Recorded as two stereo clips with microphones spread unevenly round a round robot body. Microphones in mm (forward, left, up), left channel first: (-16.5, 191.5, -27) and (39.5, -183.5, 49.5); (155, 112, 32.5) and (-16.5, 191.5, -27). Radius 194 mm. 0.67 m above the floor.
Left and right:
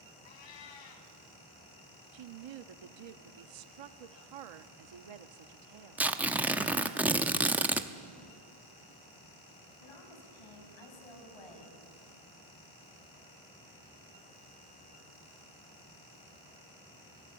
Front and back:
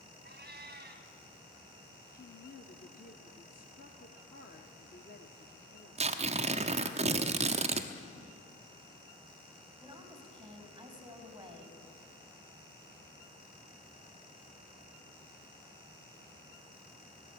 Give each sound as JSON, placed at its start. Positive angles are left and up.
{"t": 0.2, "sound": "a cat meowing", "azimuth_deg": 120, "distance_m": 2.5}
{"t": 2.1, "sound": "a woman speaking", "azimuth_deg": -90, "distance_m": 0.9}
{"t": 6.0, "sound": "tearing paper", "azimuth_deg": -175, "distance_m": 0.7}
{"t": 9.8, "sound": "a woman speaking", "azimuth_deg": 90, "distance_m": 5.0}